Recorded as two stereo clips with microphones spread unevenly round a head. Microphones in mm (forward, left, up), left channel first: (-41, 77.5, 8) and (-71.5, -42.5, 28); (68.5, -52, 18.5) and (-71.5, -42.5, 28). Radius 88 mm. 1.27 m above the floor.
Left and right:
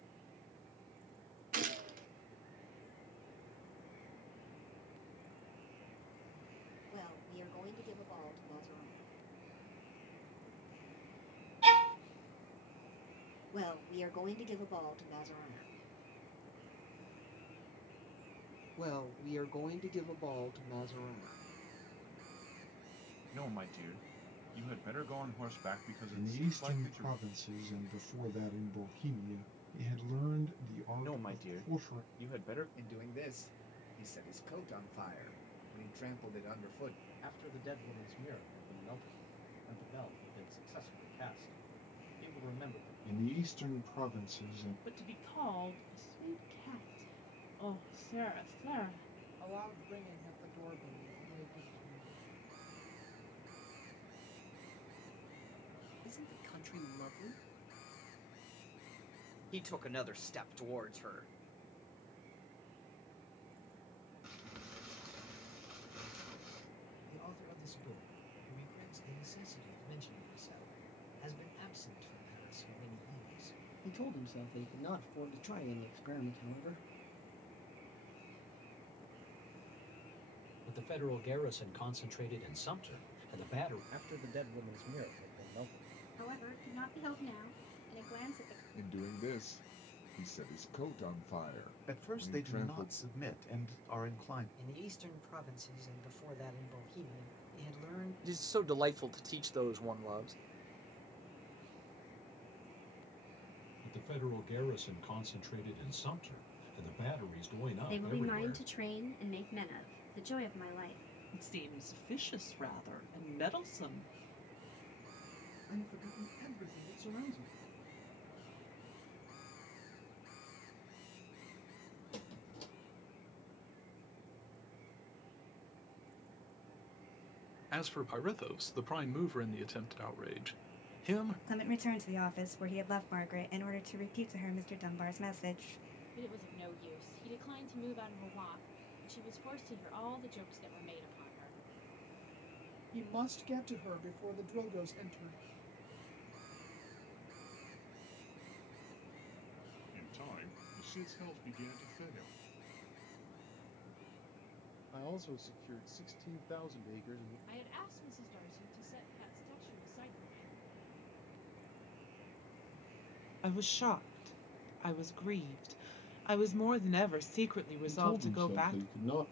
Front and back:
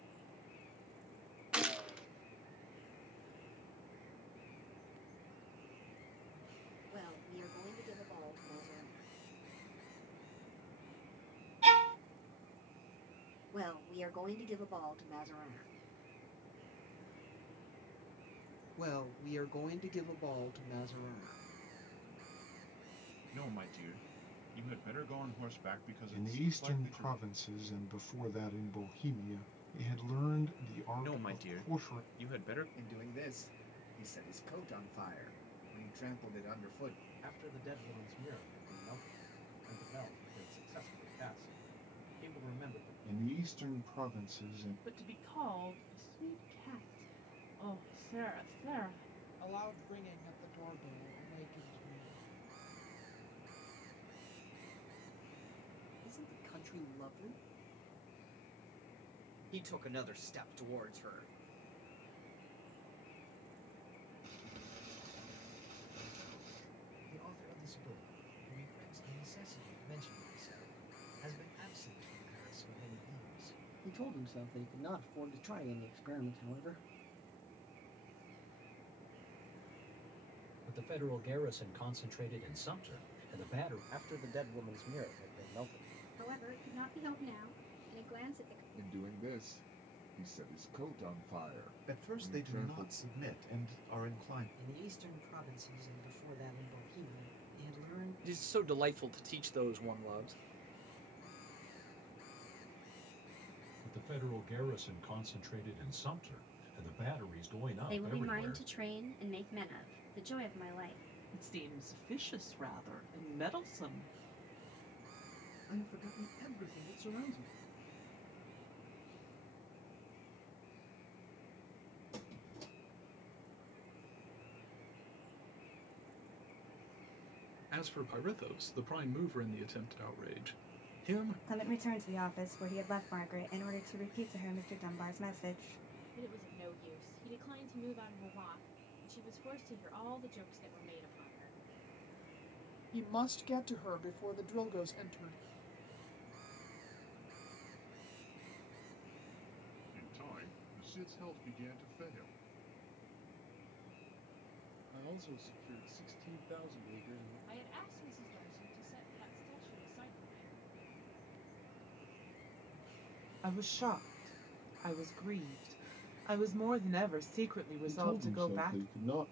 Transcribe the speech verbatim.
Well, we are going to give a ball to Walter Elliot. Well, we are going to give a ball to Mazarona. Well, we are going to give a ball to Mazarona. No, my dear. You had better go on horseback because in the eastern provinces and before that in Bohemia, he had learned the art no, my of dear. Quartering. You had better. In doing this, he set his coat on fire when he trampled it underfoot. After the dead woman's mirror had been melted and the bell had been successfully cast, people remembered that in the eastern provinces and. But to be called a sweet cat. Oh, Sarah, Sarah. A loud ringing at the doorbell awakened me. Isn't the country lovely? He took another step towards her. The author of this book, who regrets the necessity of mentioning himself, has been absent from Paris for many years. He told himself that he could not afford to try any experiment, however. But the federal garrison concentrated in Sumter, and the battery after the dead woman's mirror had been melted. However, it could not be helped now, and a glance at the... In doing this, he set his coat on fire. At first they do not submit and are inclined. In the eastern provinces and before that in Bohemia, he had learned... It is so delightful to teach those one loves. But the federal garrison concentrated in Sumter, and the batteries going up everywhere. They will be mine to train and make men of, the joy of my life. It seems vicious, rather, and meddlesome. I have forgotten everything that surrounds me. As for Pirithos, the prime mover in the attempted outrage, him... Clement returned to the office where he had left Margaret in order to repeat to her Mister Dunbar's message. But it was of no use. He declined to move out of her walk, and she was forced to hear all the jokes that were made upon her. He must get to her before the Drogos entered. In time, the Cid's health began to fail. I also secured sixteen thousand acres in the... I had asked Missus Darcy to set that statue beside mine. I was shocked. I was grieved. I was more than ever secretly resolved to go back. He told himself that he could not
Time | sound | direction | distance
1.5 | a gunshot | 100° right | 0.5 m
6.9 | a woman speaking | 120° left | 1.6 m
11.6 | a violin | 145° right | 0.7 m
13.5 | a woman speaking | 95° left | 1.4 m
18.8 | a woman speaking | 25° left | 0.7 m
23.3 | a man speaking | 175° right | 1.0 m
26.1 | a man speaking | 80° right | 0.9 m
31.0 | a man speaking | straight ahead | 0.6 m
32.8 | a man speaking | 35° left | 1.0 m
37.2 | a man speaking | 125° left | 1.5 m
43.0 | a man speaking | 115° left | 0.9 m
44.9 | a woman speaking | 95° left | 1.0 m
49.4 | a woman speaking | 25° right | 0.7 m
56.0 | a man speaking | 70° left | 0.8 m
59.5 | a man speaking | 160° left | 1.1 m
64.2 | crumpling | straight behind | 1.5 m
67.1 | a man speaking | 105° left | 1.8 m
73.8 | a man speaking | 85° left | 1.1 m
80.7 | a man speaking | 100° left | 1.6 m
83.9 | a man speaking | 115° right | 0.6 m
86.2 | a woman speaking | 115° left | 1.6 m
88.8 | a man speaking | 115° left | 0.5 m
91.9 | a man speaking | 145° left | 1.4 m
94.6 | a man speaking | 160° left | 1.4 m
98.2 | a man speaking | 170° right | 0.6 m
103.8 | a man speaking | 110° left | 1.8 m
107.9 | a woman speaking | 80° left | 1.5 m
111.3 | a woman speaking | 95° left | 1.2 m
115.7 | a man speaking | 20° left | 1.0 m
122.1 | a squeak | 110° left | 1.9 m
127.7 | a man speaking | 160° left | 0.9 m
131.5 | a woman speaking | 70° left | 0.8 m
136.2 | a woman speaking | 105° left | 1.1 m
142.9 | a woman speaking | 55° right | 0.7 m
149.9 | a man speaking | 95° left | 0.9 m
154.9 | a man speaking | 140° left | 0.5 m
157.5 | a woman speaking | 80° left | 0.9 m
163.4 | a woman speaking | 100° left | 0.6 m
167.9 | a man speaking | 110° left | 1.2 m